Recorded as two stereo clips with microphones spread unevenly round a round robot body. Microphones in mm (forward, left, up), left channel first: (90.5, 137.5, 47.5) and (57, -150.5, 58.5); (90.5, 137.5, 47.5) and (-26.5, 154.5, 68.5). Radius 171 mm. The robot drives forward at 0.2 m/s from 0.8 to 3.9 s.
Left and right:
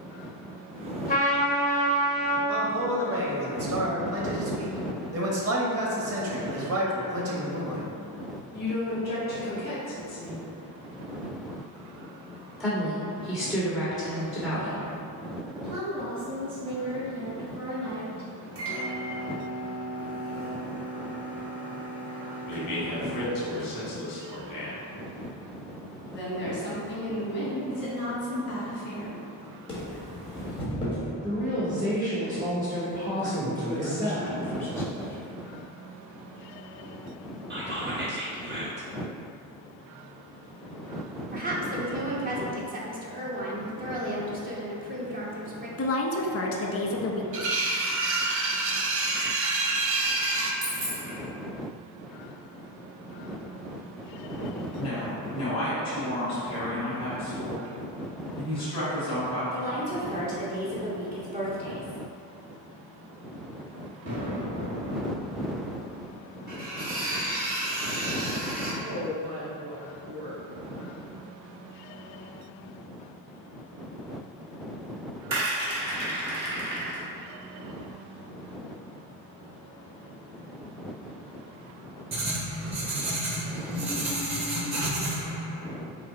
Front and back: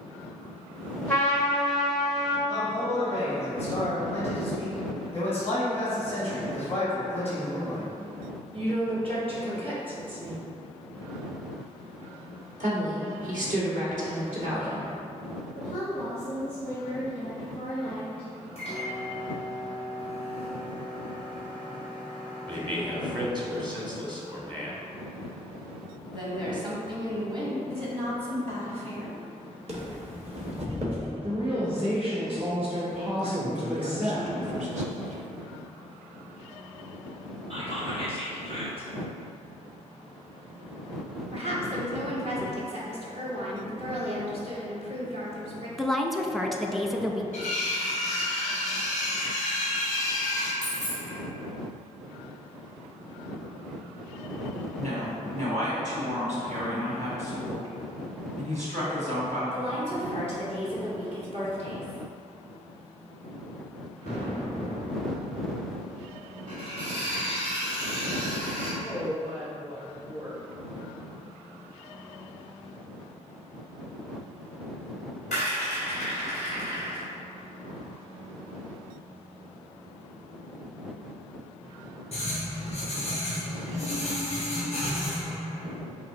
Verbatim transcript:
Upon Paul the Reagan and Star planted his feet, they went sliding past the sentry, his rifle glinting in the moonlight. You don't object to coquettes, it seems. Suddenly, he stood erect and looked about him. Plum blossoms never appeared for a night. Maybe our friends were senseless for man. Then there's something in the wind. Is it not some bad affair? The realization is almost impossible to accept. The lines refer to the days of the week. No, no, I have two arms, Perry, and I have a sword. And he struck us off out. The lines refer to the days of the week as birthdays.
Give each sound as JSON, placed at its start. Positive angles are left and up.
{"t": 1.1, "sound": "a trumpet", "azimuth_deg": 45, "distance_m": 1.2}
{"t": 2.5, "sound": "a man speaking", "azimuth_deg": -60, "distance_m": 1.3}
{"t": 8.5, "sound": "a woman speaking", "azimuth_deg": 130, "distance_m": 1.7}
{"t": 12.6, "sound": "a woman speaking", "azimuth_deg": 175, "distance_m": 1.2}
{"t": 15.5, "sound": "a woman speaking", "azimuth_deg": -70, "distance_m": 1.5}
{"t": 18.6, "sound": "a microwave", "azimuth_deg": -140, "distance_m": 1.4}
{"t": 22.5, "sound": "a man speaking", "azimuth_deg": 115, "distance_m": 1.4}
{"t": 26.1, "sound": "a woman speaking", "azimuth_deg": 120, "distance_m": 1.5}
{"t": 27.7, "sound": "a woman speaking", "azimuth_deg": 135, "distance_m": 1.9}
{"t": 29.7, "sound": "breathing", "azimuth_deg": 150, "distance_m": 1.3}
{"t": 31.2, "sound": "a woman speaking", "azimuth_deg": -155, "distance_m": 1.4}
{"t": 33.2, "sound": "a man speaking", "azimuth_deg": 165, "distance_m": 0.8}
{"t": 37.5, "sound": "whispering", "azimuth_deg": -145, "distance_m": 1.1}
{"t": 41.3, "sound": "a woman speaking", "azimuth_deg": -155, "distance_m": 0.7}
{"t": 45.8, "sound": "a woman speaking", "azimuth_deg": 70, "distance_m": 0.7}
{"t": 47.3, "sound": "cutlery clinking", "azimuth_deg": -50, "distance_m": 0.6}
{"t": 50.6, "sound": "a dropped coin", "azimuth_deg": -140, "distance_m": 1.3}
{"t": 54.8, "sound": "a woman speaking", "azimuth_deg": 155, "distance_m": 2.0}
{"t": 59.5, "sound": "a woman speaking", "azimuth_deg": -160, "distance_m": 1.2}
{"t": 64.1, "sound": "an explosion", "azimuth_deg": -145, "distance_m": 1.0}
{"t": 66.5, "sound": "cutlery clinking", "azimuth_deg": -160, "distance_m": 0.9}
{"t": 68.8, "sound": "a woman speaking", "azimuth_deg": -60, "distance_m": 2.0}
{"t": 75.3, "sound": "a rattle", "azimuth_deg": -100, "distance_m": 1.8}
{"t": 82.1, "sound": "writing", "azimuth_deg": -85, "distance_m": 1.2}